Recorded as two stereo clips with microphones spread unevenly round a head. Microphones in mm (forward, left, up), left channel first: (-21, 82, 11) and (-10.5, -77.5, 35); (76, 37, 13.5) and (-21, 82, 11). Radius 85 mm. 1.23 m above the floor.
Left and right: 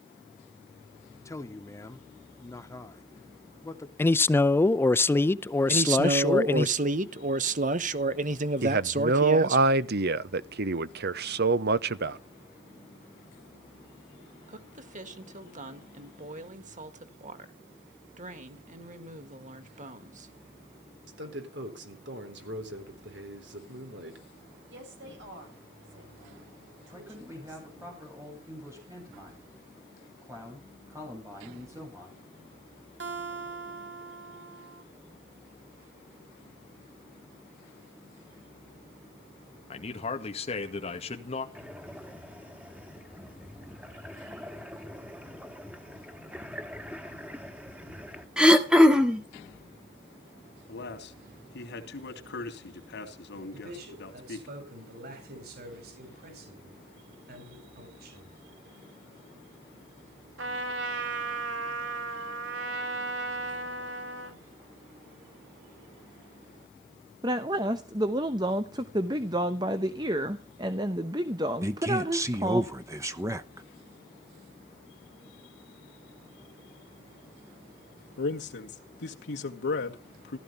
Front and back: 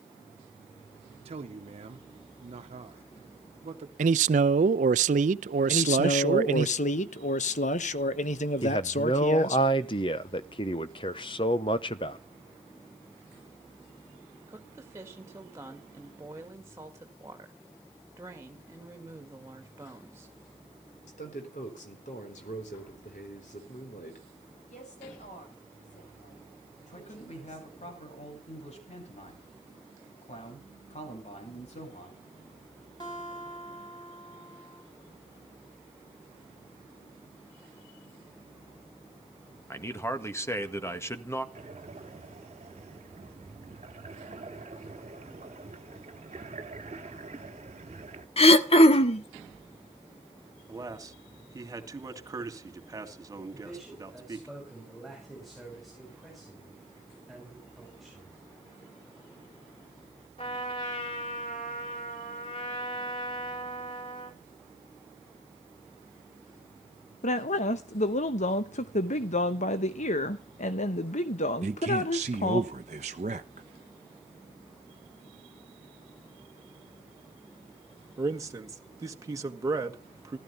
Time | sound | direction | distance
1.2 | a man speaking | 160° left | 1.2 m
4.0 | a man speaking | 170° left | 0.6 m
5.7 | a man speaking | 40° right | 1.0 m
8.6 | a man speaking | 70° right | 0.9 m
14.5 | a woman speaking | 130° right | 2 m
21.1 | a man speaking | 60° right | 4 m
24.7 | a woman speaking | 65° right | 8 m
26.9 | a man speaking | 10° right | 9 m
33.0 | a guitar | 90° right | 2.5 m
39.7 | a man speaking | 40° left | 1.9 m
41.5 | breathing | 165° right | 1.2 m
48.4 | throat clearing | 5° right | 1.3 m
50.7 | a man speaking | 100° left | 3 m
53.5 | a man speaking | 115° right | 5 m
60.4 | a trumpet | 85° right | 2 m
67.2 | a woman speaking | 20° right | 0.9 m
71.6 | a man speaking | 160° right | 0.8 m
78.2 | a man speaking | 95° left | 1.6 m